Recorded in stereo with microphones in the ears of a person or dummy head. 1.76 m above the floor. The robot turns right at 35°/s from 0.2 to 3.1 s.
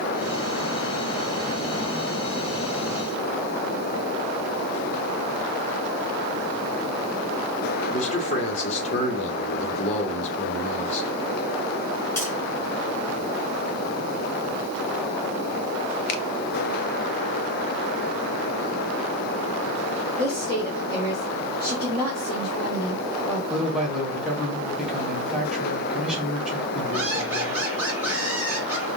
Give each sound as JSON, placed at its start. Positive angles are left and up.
{"t": 7.9, "sound": "a man speaking", "side_deg": 40, "distance_m": 1.0}
{"t": 12.2, "sound": "tapping", "side_deg": 20, "distance_m": 2.5}
{"t": 16.1, "sound": "a finger snap", "side_deg": 60, "distance_m": 0.5}
{"t": 20.2, "sound": "a woman speaking", "side_deg": 30, "distance_m": 1.6}
{"t": 23.5, "sound": "a man speaking", "side_deg": 0, "distance_m": 1.6}
{"t": 26.9, "sound": "laughter", "side_deg": -5, "distance_m": 2.0}